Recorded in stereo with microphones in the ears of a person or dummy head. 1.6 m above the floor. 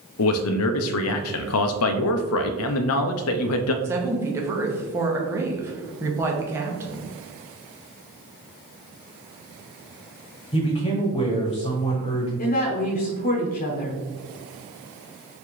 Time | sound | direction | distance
0.2 | a man speaking | 75° left (ahead or behind) | 0.6 m
3.8 | a woman speaking | 15° right (ahead or behind) | 1.0 m
10.5 | a man speaking | 25° left (ahead or behind) | 1.1 m
12.4 | a woman speaking | 40° left (ahead or behind) | 0.8 m